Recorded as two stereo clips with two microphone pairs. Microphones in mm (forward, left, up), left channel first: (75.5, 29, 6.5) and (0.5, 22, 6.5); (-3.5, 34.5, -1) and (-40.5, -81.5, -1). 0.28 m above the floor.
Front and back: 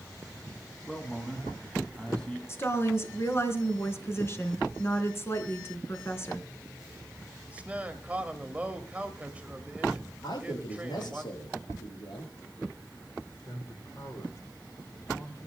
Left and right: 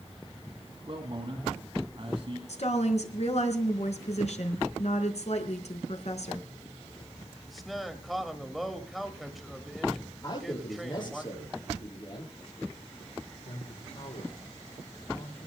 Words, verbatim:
Well, Mona, as you... Stallings, realizing the boy's position, nodded slightly to the professor. Snag caught on the low cowcatcher of the engine. I think it is necessary.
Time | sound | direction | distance
0.9 | a man speaking | 75° right | 2.5 m
2.5 | a woman speaking | 55° left | 4 m
7.5 | a man speaking | 165° left | 1.6 m
10.2 | a man speaking | 25° left | 8 m
13.4 | a man speaking | 55° left | 8.5 m